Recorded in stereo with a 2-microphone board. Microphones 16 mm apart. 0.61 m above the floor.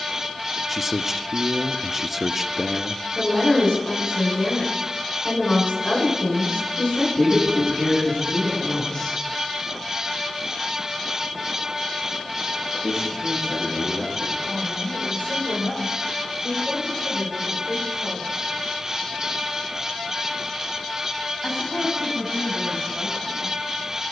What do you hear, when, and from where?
0.7 s a man speaking: 20° right (ahead or behind), 0.8 m
3.1 s a woman speaking: 65° left (ahead or behind), 7 m
7.2 s a woman speaking: 55° left (ahead or behind), 6 m
12.8 s a man speaking: 30° left (ahead or behind), 8.5 m
14.5 s a woman speaking: 65° left (ahead or behind), 9.5 m
21.4 s a woman speaking: 45° left (ahead or behind), 5 m